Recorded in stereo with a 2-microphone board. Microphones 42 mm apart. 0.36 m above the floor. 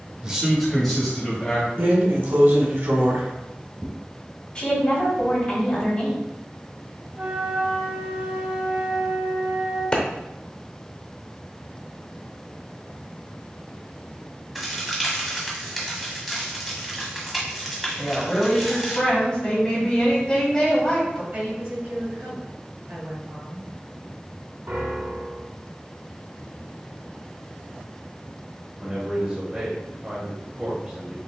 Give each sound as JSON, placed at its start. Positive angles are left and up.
{"t": 0.2, "sound": "a man speaking", "side_deg": -20, "distance_m": 0.8}
{"t": 1.8, "sound": "a drawer", "side_deg": -65, "distance_m": 0.9}
{"t": 4.5, "sound": "a woman speaking", "side_deg": 20, "distance_m": 1.9}
{"t": 7.2, "sound": "a flute", "side_deg": -45, "distance_m": 0.7}
{"t": 9.9, "sound": "a clap", "side_deg": 20, "distance_m": 0.7}
{"t": 14.6, "sound": "a crack", "side_deg": -5, "distance_m": 1.4}
{"t": 18.0, "sound": "a woman speaking", "side_deg": 20, "distance_m": 1.9}
{"t": 21.3, "sound": "a woman speaking", "side_deg": -55, "distance_m": 1.8}
{"t": 24.7, "sound": "a piano", "side_deg": -75, "distance_m": 1.1}
{"t": 28.8, "sound": "a man speaking", "side_deg": -20, "distance_m": 1.3}